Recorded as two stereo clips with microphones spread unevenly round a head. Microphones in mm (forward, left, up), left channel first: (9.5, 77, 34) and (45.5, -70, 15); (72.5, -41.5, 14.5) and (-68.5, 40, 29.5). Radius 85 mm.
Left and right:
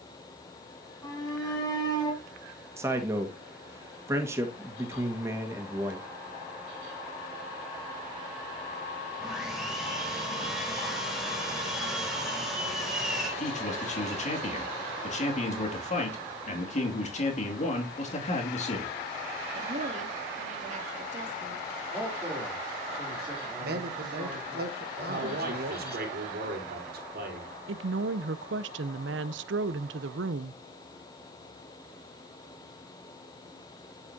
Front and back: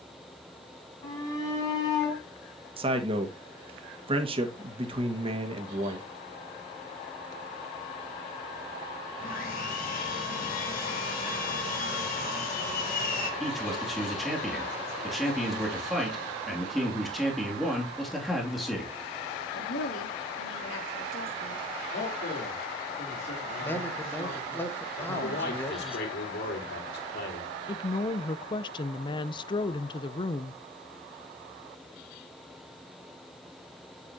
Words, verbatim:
Side note: friendship between man and wife. Each was to choose a champion. The champions were to fight, and the king whose champion won was to have the city. But really, being naturally destined. My wife is greatly worried about this plague. Ignoring her question, the man strode into the room.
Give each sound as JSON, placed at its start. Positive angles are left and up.
{"t": 1.0, "sound": "a shout", "azimuth_deg": 35, "distance_m": 6.5}
{"t": 2.8, "sound": "a man speaking", "azimuth_deg": -150, "distance_m": 1.8}
{"t": 9.2, "sound": "sawing", "azimuth_deg": 10, "distance_m": 4.5}
{"t": 13.4, "sound": "a man speaking", "azimuth_deg": 60, "distance_m": 2.5}
{"t": 19.5, "sound": "a woman speaking", "azimuth_deg": -35, "distance_m": 3.0}
{"t": 21.9, "sound": "a man speaking", "azimuth_deg": 15, "distance_m": 3.5}
{"t": 23.6, "sound": "a man speaking", "azimuth_deg": -110, "distance_m": 1.6}
{"t": 25.0, "sound": "a man speaking", "azimuth_deg": -55, "distance_m": 4.5}
{"t": 27.7, "sound": "a woman speaking", "azimuth_deg": -95, "distance_m": 0.6}